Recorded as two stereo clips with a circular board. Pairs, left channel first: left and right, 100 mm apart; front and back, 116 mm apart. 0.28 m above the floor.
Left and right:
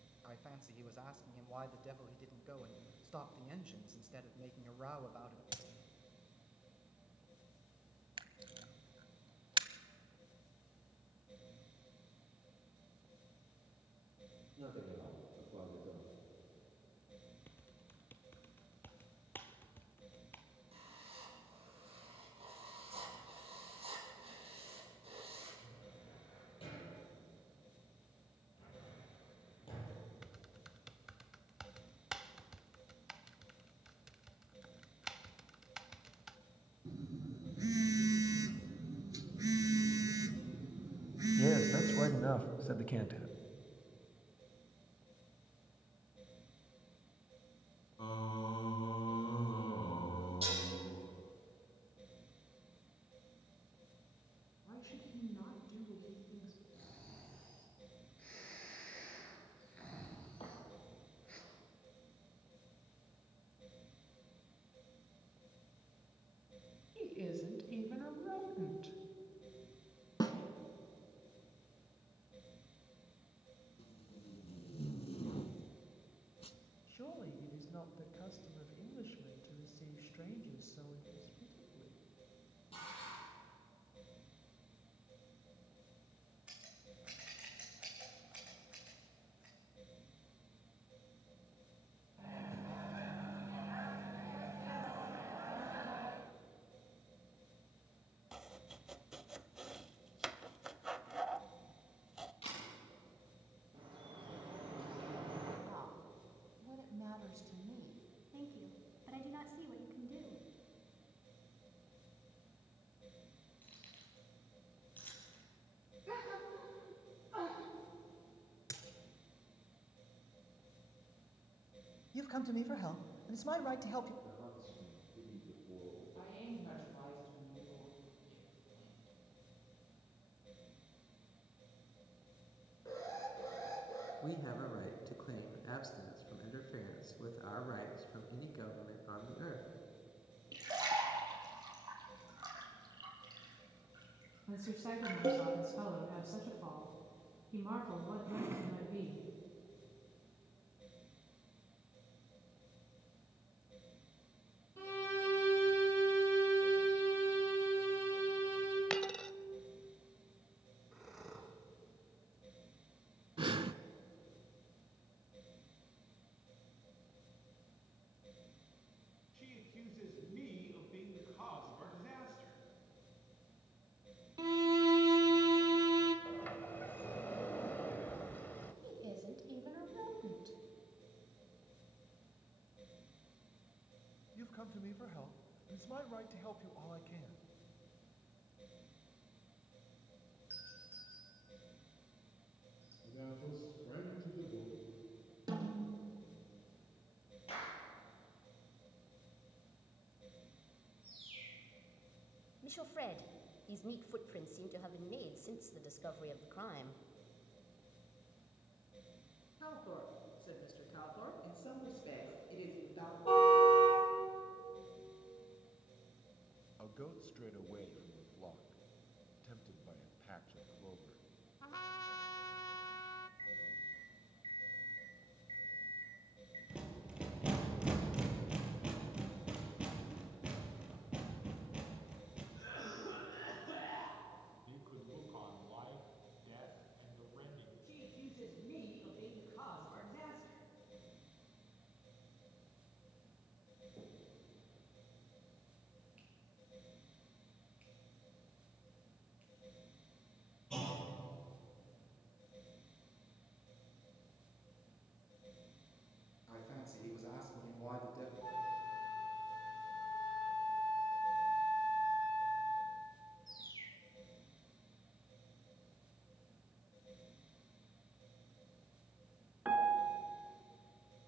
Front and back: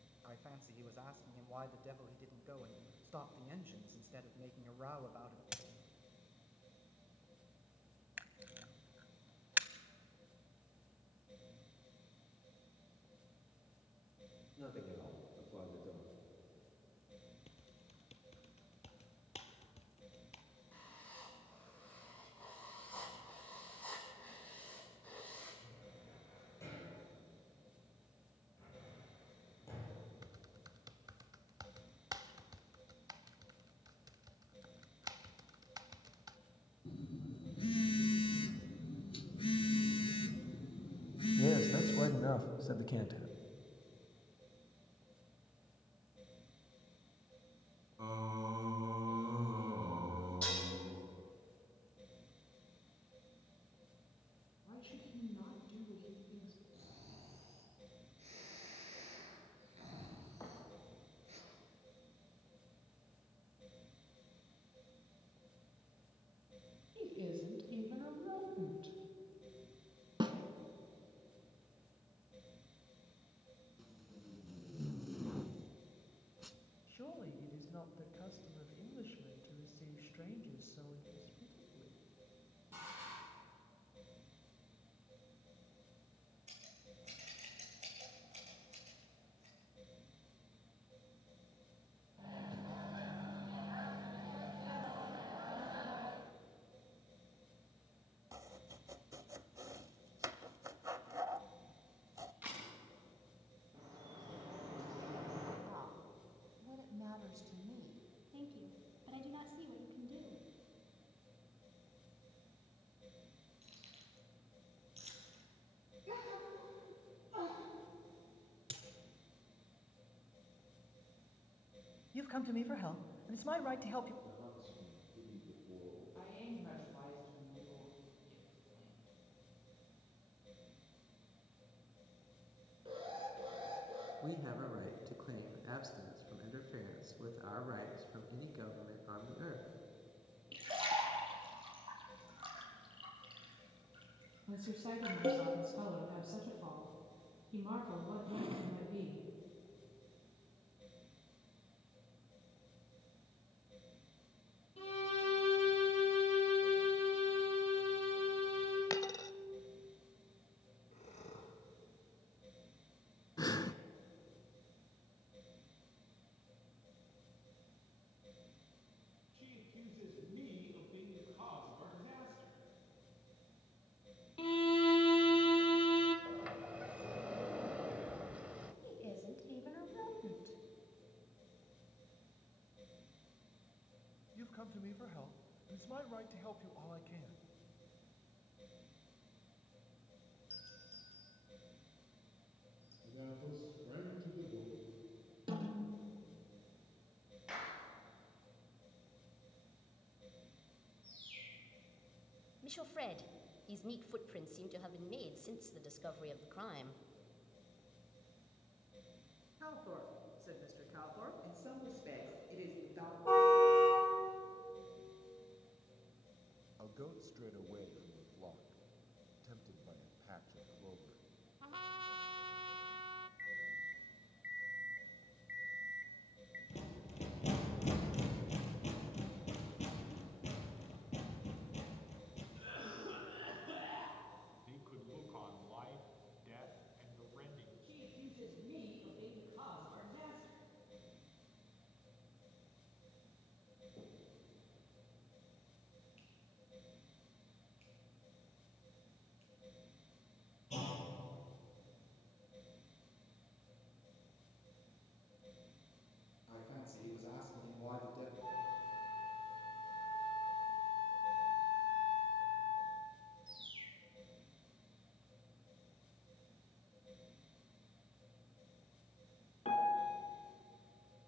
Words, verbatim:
I fancy he was asking him why the devil he didn't go and stop the engines instead of making a row about it. Nothing at all, so far as it goes. Yes, that's right enough, said the cantab. Why should he not do what he thinks? He isn't even a rodent. Surely it is not the custom of Englishmen to receive strangers so inhospitably. Ah, when it matters to me. Thank you, but I do not see what you can do. You've come to me for help, and it's my right to help you. Perhaps you can pity the poor old... I ain't much wiser than you old diplomat. We have a right to claim abstinence from interference with our rights from any government on the earth. When Sir Sagramor saw his fellow have such a fall, he marvelled what next it might be. She accuses me of being the cause of our disaster. He isn't even a rodent. You've come to me for help, and it's my right to help you all I can. And Athos sprang to the door. Monsieur Fred, these neat footprints seem to have been made since the discovery of the crime. Calthorpe, said Mister Calthorpe, in some respects it is without... A goat strayed away from the flock, tempted by a patch of clover. They could look on life, death, and the rending. She accuses me of being the cause of our disaster. I fancy he was asking him why the devil...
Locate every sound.
0.2 s a man speaking: 150° right, 1.0 m
5.5 s a dropped coin: 100° right, 0.7 m
8.2 s a camera shutter: 110° right, 0.5 m
14.6 s a man speaking: 90° right, 7 m
17.5 s typing on a keyboard: 20° left, 1.0 m
20.7 s writing: 75° right, 4 m
25.6 s a cupboard door: 65° left, 8 m
30.2 s typing on a keyboard: 170° right, 0.8 m
36.9 s a phone buzzing: 40° right, 1.0 m
41.4 s a man speaking: 20° left, 1.3 m
48.0 s singing: 125° left, 0.5 m
50.4 s dishes clattering: 80° right, 6.5 m
54.6 s a woman speaking: 35° left, 4 m
56.7 s snoring: 165° left, 4.5 m
60.4 s a thud: 65° left, 5 m
67.0 s a woman speaking: 175° right, 1.9 m
70.2 s a snare drum: 135° left, 1.6 m
73.8 s tape being pulled: 90° left, 0.8 m
76.9 s a woman speaking: 50° left, 1.6 m
82.7 s dishes clattering: 110° left, 7 m
86.5 s scissors: 170° right, 4.5 m
92.2 s a microwave: 140° right, 1.1 m
98.3 s chopping: 170° right, 0.5 m
102.4 s a camera shutter: 105° left, 9.5 m
103.7 s dripping: 125° right, 5 m
105.7 s a woman speaking: 135° right, 1.3 m
108.3 s a woman speaking: 155° right, 1.9 m
113.6 s keys jangling: 160° left, 4 m
116.1 s a gasp: 165° right, 7.5 m
118.7 s a dropped coin: 145° left, 1.8 m
122.1 s a man speaking: 65° left, 1.2 m
124.2 s a man speaking: 160° right, 5 m
126.2 s a woman speaking: 75° left, 9 m
132.8 s an alarm: 140° left, 5.5 m
134.2 s a man speaking: 130° left, 2.5 m
140.5 s a splash: 140° right, 4.5 m
144.5 s a woman speaking: 155° right, 2.5 m
148.2 s a drawer: 150° right, 1.6 m
154.8 s a violin: 25° left, 5.5 m
158.9 s a dropped coin: 15° left, 0.6 m
160.9 s breathing: 5° right, 3 m
163.4 s breathing: 55° right, 0.6 m
169.3 s a man speaking: 175° left, 2.5 m
174.4 s a violin: 40° right, 1.3 m
176.2 s a sliding door: 120° left, 1.1 m
178.8 s a woman speaking: 60° right, 1.8 m
184.3 s a man speaking: 50° left, 1.0 m
190.5 s a doorbell: 20° right, 5 m
193.0 s a man speaking: 135° left, 6 m
195.5 s a snare drum: 140° right, 4.5 m
197.5 s a clap: 95° left, 6.5 m
201.0 s a bird: 80° left, 8.5 m
202.6 s a woman speaking: 75° left, 1.0 m
209.6 s a woman speaking: 115° left, 3 m
211.4 s a woman speaking: 115° left, 5.5 m
213.2 s a car horn: 70° left, 5.5 m
216.8 s a man speaking: 160° left, 1.1 m
221.6 s a trumpet: 140° left, 0.5 m
223.4 s an alarm clock: 105° right, 2.5 m
226.7 s a rattle: 10° right, 4 m
232.6 s a cough: 140° left, 5 m
234.7 s a man speaking: 100° right, 3 m
237.8 s a man speaking: 150° left, 3 m
244.0 s a finger snap: 15° right, 6 m
250.7 s a clunk: 5° left, 8 m
256.5 s a man speaking: 35° left, 5.5 m
258.4 s a flute: 40° left, 8.5 m
263.5 s a bird: 140° left, 1.5 m
269.6 s a piano: 15° right, 3 m